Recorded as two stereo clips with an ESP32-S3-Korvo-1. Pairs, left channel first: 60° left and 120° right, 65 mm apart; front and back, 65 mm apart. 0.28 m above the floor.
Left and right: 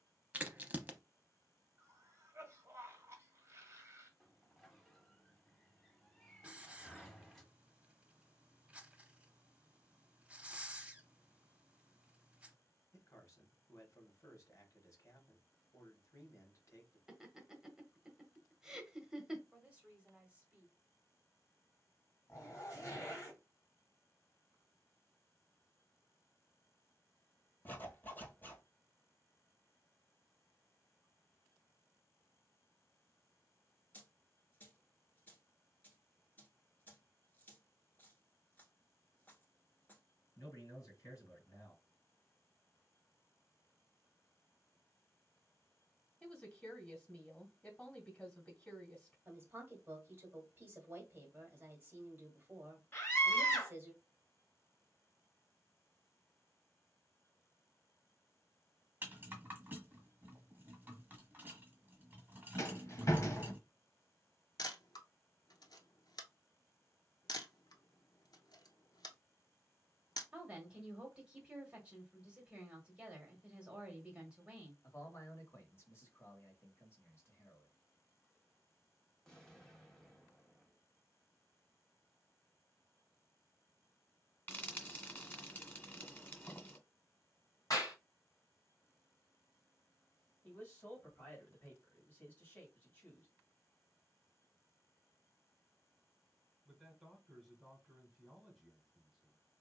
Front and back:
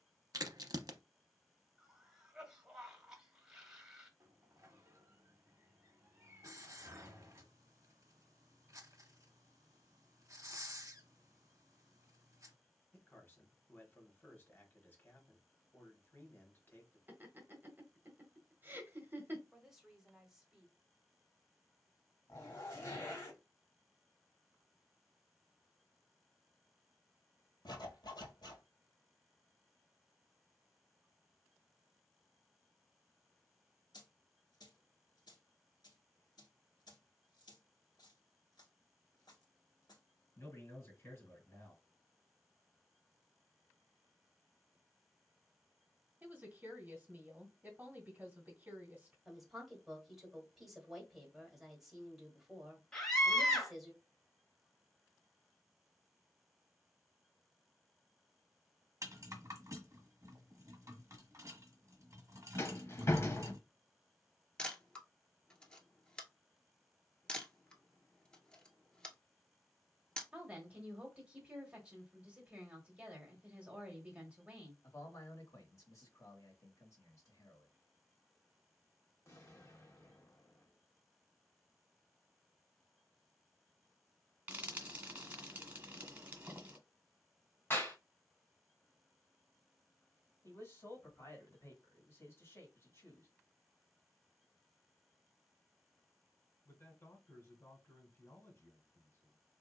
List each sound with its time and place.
0.3 s a crack: 175° left, 0.6 m
1.8 s a cough: 105° right, 1.2 m
4.2 s a sliding door: 140° left, 0.9 m
6.4 s a hiss: 170° left, 0.8 m
12.9 s a man speaking: 45° left, 1.2 m
17.1 s laughter: 165° left, 1.1 m
19.5 s a woman speaking: 110° right, 1.5 m
22.3 s a zipper: 20° left, 1.8 m
27.6 s a zipper: 5° right, 1.3 m
33.9 s a dropped coin: 5° right, 1.2 m
40.4 s a man speaking: 40° left, 2 m
46.2 s a woman speaking: 130° left, 1.7 m
49.2 s a woman speaking: 95° right, 1.3 m
52.9 s a scream: 65° left, 1.0 m
59.0 s a rattle: 175° right, 1.2 m
62.6 s a rattle: 35° left, 0.7 m
64.6 s a camera shutter: 75° left, 0.8 m
70.3 s a woman speaking: 155° right, 1.4 m
74.8 s a man speaking: 15° left, 1.6 m
79.2 s an explosion: 20° right, 1.3 m
84.5 s frying: 120° left, 1.4 m
87.7 s a clap: 50° left, 1.6 m
90.4 s a man speaking: 10° left, 1.9 m
96.7 s a man speaking: 35° right, 1.9 m